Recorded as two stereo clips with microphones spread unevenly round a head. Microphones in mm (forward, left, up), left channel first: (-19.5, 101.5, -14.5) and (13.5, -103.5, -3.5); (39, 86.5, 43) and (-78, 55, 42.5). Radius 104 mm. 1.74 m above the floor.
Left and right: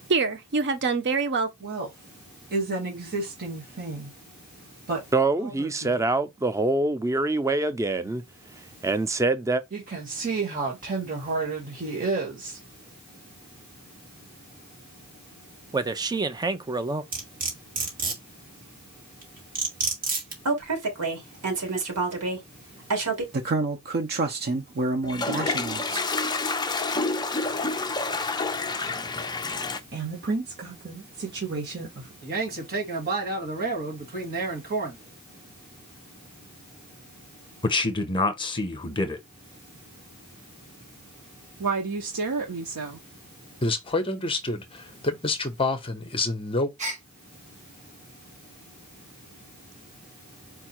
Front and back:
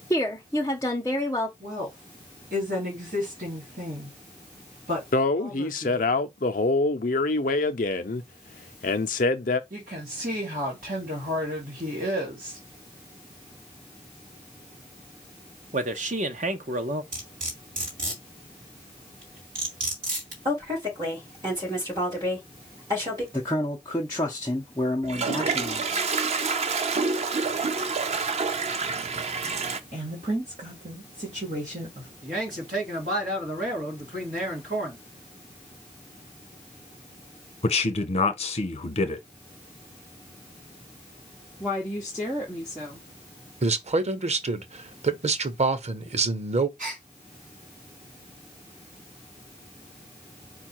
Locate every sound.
0.1 s a woman speaking: 60° right, 0.9 m
1.6 s a woman speaking: 125° right, 1.8 m
5.1 s a man speaking: 5° right, 0.5 m
9.7 s a woman speaking: 130° right, 1.5 m
15.7 s a man speaking: 150° right, 0.6 m
17.1 s cutlery clinking: 125° right, 2 m
20.4 s a woman speaking: 95° right, 3 m
23.3 s a man speaking: 65° right, 0.7 m
25.0 s a toilet flushing: 170° left, 0.5 m
29.9 s a woman speaking: 120° right, 1.8 m
32.2 s a man speaking: 125° right, 2 m
37.6 s a man speaking: 35° left, 1.0 m
41.6 s a woman speaking: 75° right, 0.8 m
43.6 s a man speaking: 165° left, 0.9 m
46.8 s a gasp: 130° right, 1.4 m